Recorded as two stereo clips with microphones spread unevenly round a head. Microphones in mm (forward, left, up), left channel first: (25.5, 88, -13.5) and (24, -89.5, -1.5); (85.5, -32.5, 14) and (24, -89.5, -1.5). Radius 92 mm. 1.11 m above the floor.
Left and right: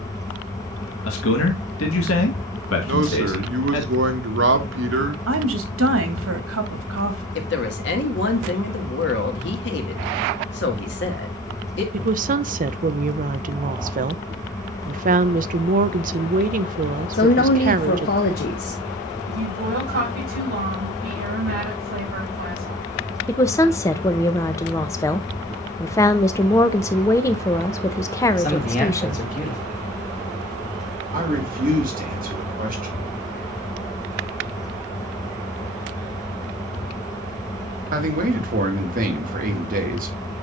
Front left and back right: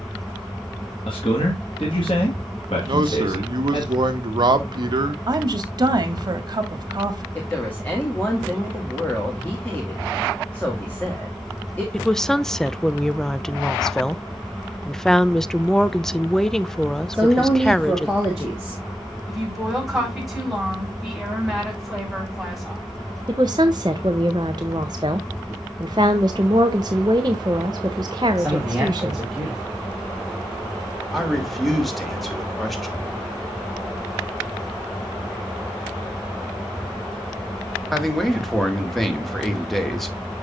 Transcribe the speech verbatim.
A schooner, did you say? No, sir. You was going to rob Peter. I'm just dying for a cup of coffee. If there was any one thing in the world he hated, so he said. It, it was sunset when we arrived in Rossville and found Mister Morganson waiting for us so with his carriage. So no need for apologies. If you boil coffee too long, the aromatic flavor flies off. It was sunset when we arrived in Rossville and found Mister Morganson waiting for us with his carriage Some at the station. Some of the accents are beautiful. I refuse to answer the question. Having waited for him in vain for eighty days,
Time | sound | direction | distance
1.0 | a man speaking | 100° left | 1.5 m
2.9 | a man speaking | 115° right | 1.3 m
5.3 | a woman speaking | 110° right | 1.7 m
7.3 | a woman speaking | 125° left | 1.9 m
11.9 | a woman speaking | 45° right | 0.6 m
17.1 | a woman speaking | 135° left | 1.1 m
19.3 | a woman speaking | 50° right | 4 m
23.3 | a woman speaking | 165° left | 0.6 m
28.4 | a man speaking | 140° left | 2 m
31.1 | a man speaking | 50° right | 2.5 m
37.9 | a man speaking | 45° right | 1.9 m